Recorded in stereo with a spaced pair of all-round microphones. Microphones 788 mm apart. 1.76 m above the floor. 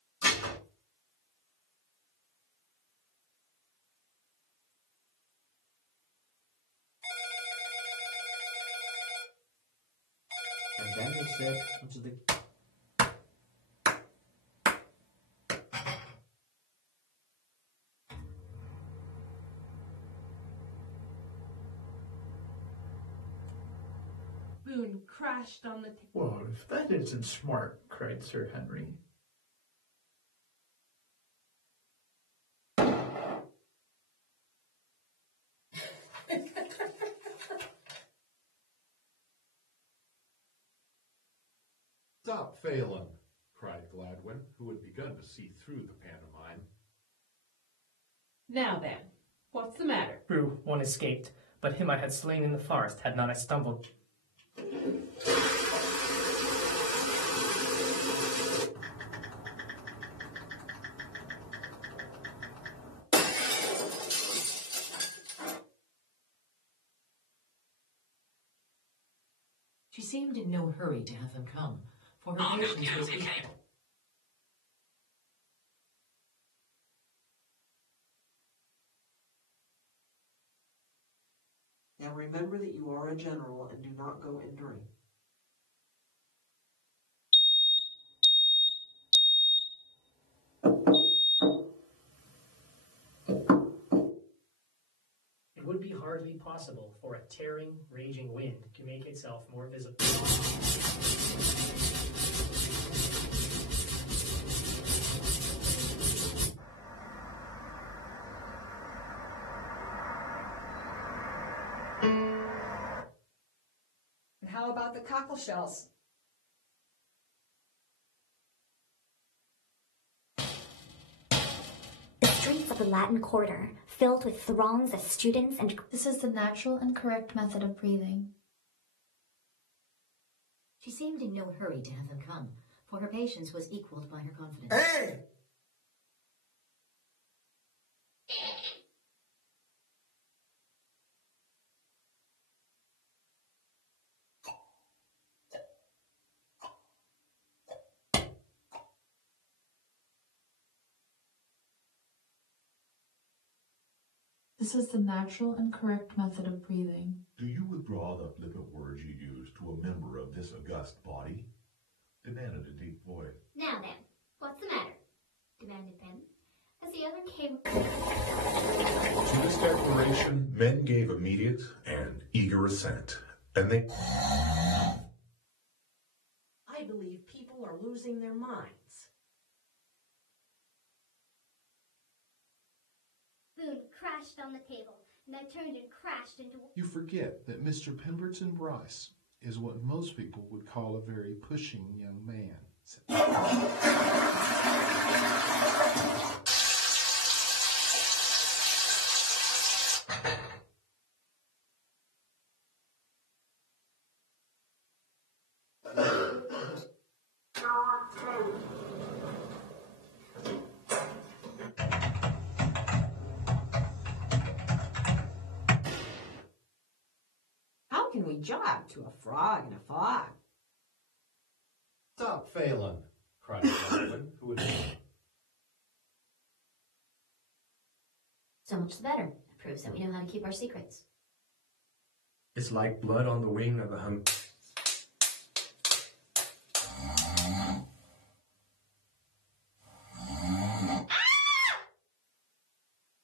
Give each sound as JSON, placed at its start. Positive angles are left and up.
{"t": 0.2, "sound": "dishes clattering", "side_deg": 20, "distance_m": 1.2}
{"t": 7.0, "sound": "a ringtone", "side_deg": 15, "distance_m": 1.9}
{"t": 10.8, "sound": "a man speaking", "side_deg": -15, "distance_m": 0.8}
{"t": 12.3, "sound": "a clap", "side_deg": -35, "distance_m": 1.0}
{"t": 15.7, "sound": "dishes clattering", "side_deg": 25, "distance_m": 1.0}
{"t": 18.1, "sound": "a microwave", "side_deg": 5, "distance_m": 0.7}
{"t": 24.6, "sound": "a woman speaking", "side_deg": -35, "distance_m": 1.2}
{"t": 26.1, "sound": "a man speaking", "side_deg": 55, "distance_m": 1.0}
{"t": 32.8, "sound": "an explosion", "side_deg": -50, "distance_m": 0.6}
{"t": 35.7, "sound": "a giggle", "side_deg": 40, "distance_m": 2.0}
{"t": 42.2, "sound": "a man speaking", "side_deg": 15, "distance_m": 0.7}
{"t": 48.5, "sound": "a woman speaking", "side_deg": -30, "distance_m": 0.6}
{"t": 50.3, "sound": "a man speaking", "side_deg": -50, "distance_m": 0.7}
{"t": 53.8, "sound": "a toilet flushing", "side_deg": 5, "distance_m": 1.8}
{"t": 58.8, "sound": "typing on a keyboard", "side_deg": 0, "distance_m": 1.7}
{"t": 63.1, "sound": "breaking glass", "side_deg": 5, "distance_m": 1.2}
{"t": 69.9, "sound": "a woman speaking", "side_deg": 20, "distance_m": 0.9}
{"t": 72.4, "sound": "whispering", "side_deg": 30, "distance_m": 0.6}
{"t": 82.0, "sound": "a woman speaking", "side_deg": 25, "distance_m": 1.0}
{"t": 87.3, "sound": "a fire alarm", "side_deg": 45, "distance_m": 0.9}
{"t": 90.7, "sound": "knocking", "side_deg": -20, "distance_m": 0.5}
{"t": 95.6, "sound": "a man speaking", "side_deg": 45, "distance_m": 1.1}
{"t": 100.0, "sound": "a whoosh", "side_deg": 15, "distance_m": 1.4}
{"t": 106.6, "sound": "a bird", "side_deg": 5, "distance_m": 0.7}
{"t": 112.0, "sound": "a piano", "side_deg": 40, "distance_m": 2.0}
{"t": 114.4, "sound": "a woman speaking", "side_deg": 40, "distance_m": 0.7}
{"t": 120.4, "sound": "a rattle", "side_deg": 50, "distance_m": 0.5}
{"t": 122.2, "sound": "a woman speaking", "side_deg": 65, "distance_m": 0.5}
{"t": 125.9, "sound": "a woman speaking", "side_deg": 50, "distance_m": 0.6}
{"t": 130.8, "sound": "a woman speaking", "side_deg": -25, "distance_m": 0.8}
{"t": 134.7, "sound": "a shout", "side_deg": 5, "distance_m": 0.5}
{"t": 138.3, "sound": "a squeak", "side_deg": 35, "distance_m": 1.6}
{"t": 144.4, "sound": "ticking", "side_deg": 10, "distance_m": 1.2}
{"t": 148.1, "sound": "a clap", "side_deg": -5, "distance_m": 0.6}
{"t": 154.6, "sound": "a woman speaking", "side_deg": 35, "distance_m": 1.6}
{"t": 157.4, "sound": "a man speaking", "side_deg": -30, "distance_m": 1.3}
{"t": 163.6, "sound": "a woman speaking", "side_deg": 20, "distance_m": 1.3}
{"t": 167.7, "sound": "boiling", "side_deg": -5, "distance_m": 1.3}
{"t": 169.3, "sound": "a man speaking", "side_deg": 60, "distance_m": 0.8}
{"t": 173.9, "sound": "snoring", "side_deg": 30, "distance_m": 1.4}
{"t": 176.7, "sound": "a woman speaking", "side_deg": 45, "distance_m": 1.3}
{"t": 183.6, "sound": "a woman speaking", "side_deg": 15, "distance_m": 1.0}
{"t": 186.8, "sound": "a man speaking", "side_deg": -75, "distance_m": 0.6}
{"t": 193.1, "sound": "a toilet flushing", "side_deg": 0, "distance_m": 0.9}
{"t": 196.5, "sound": "frying", "side_deg": 30, "distance_m": 1.8}
{"t": 200.1, "sound": "dishes clattering", "side_deg": 15, "distance_m": 0.9}
{"t": 205.8, "sound": "a cough", "side_deg": 65, "distance_m": 1.0}
{"t": 207.6, "sound": "a sliding door", "side_deg": -65, "distance_m": 0.5}
{"t": 211.8, "sound": "typing on a keyboard", "side_deg": 25, "distance_m": 0.6}
{"t": 215.8, "sound": "a gunshot", "side_deg": -35, "distance_m": 0.6}
{"t": 217.9, "sound": "a woman speaking", "side_deg": 25, "distance_m": 0.5}
{"t": 222.2, "sound": "a man speaking", "side_deg": 40, "distance_m": 1.2}
{"t": 223.6, "sound": "a cough", "side_deg": -35, "distance_m": 0.6}
{"t": 228.7, "sound": "a woman speaking", "side_deg": 50, "distance_m": 1.5}
{"t": 232.6, "sound": "a man speaking", "side_deg": -20, "distance_m": 0.6}
{"t": 234.3, "sound": "a pop", "side_deg": 0, "distance_m": 0.9}
{"t": 236.8, "sound": "snoring", "side_deg": -30, "distance_m": 1.1}
{"t": 241.1, "sound": "a scream", "side_deg": -30, "distance_m": 0.7}